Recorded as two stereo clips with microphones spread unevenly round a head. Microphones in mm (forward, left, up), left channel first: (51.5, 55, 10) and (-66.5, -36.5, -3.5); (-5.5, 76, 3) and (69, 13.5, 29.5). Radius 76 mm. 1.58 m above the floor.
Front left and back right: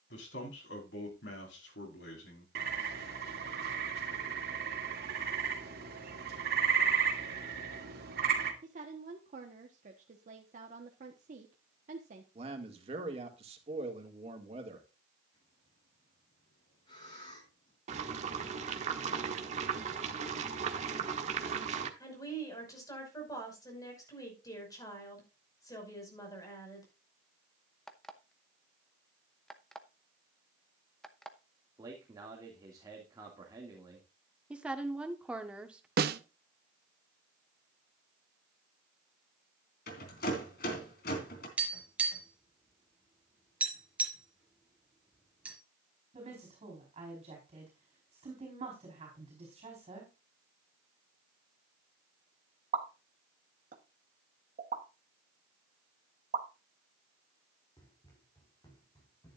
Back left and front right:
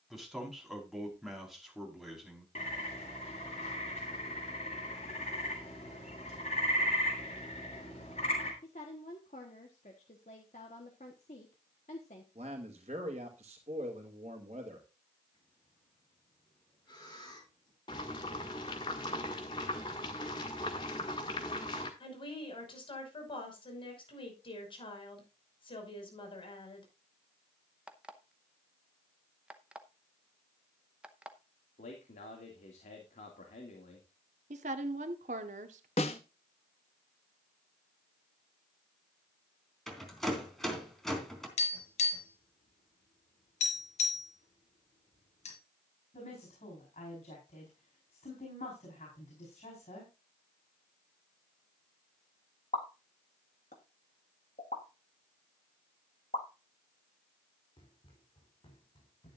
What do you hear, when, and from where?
0.1 s a man speaking: 45° left, 4.5 m
2.5 s a bird: 165° right, 2.5 m
8.6 s a woman speaking: 175° left, 1.3 m
12.3 s a man speaking: 85° right, 2 m
15.3 s breathing: 95° left, 9.5 m
17.9 s boiling: 160° right, 1.4 m
22.0 s a woman speaking: 105° left, 5.5 m
27.9 s an alarm clock: 35° right, 0.7 m
31.8 s a man speaking: 150° left, 2.5 m
34.5 s a woman speaking: 60° right, 1.3 m
36.0 s a snare drum: 165° right, 0.8 m
39.9 s a rattle: 45° left, 3.5 m
41.6 s tapping: 135° left, 4 m
46.1 s a woman speaking: 165° left, 4.5 m
52.7 s a pop: 175° right, 1.5 m
57.8 s running footsteps: 100° left, 5.5 m; by 59.4 s 105° left, 6.5 m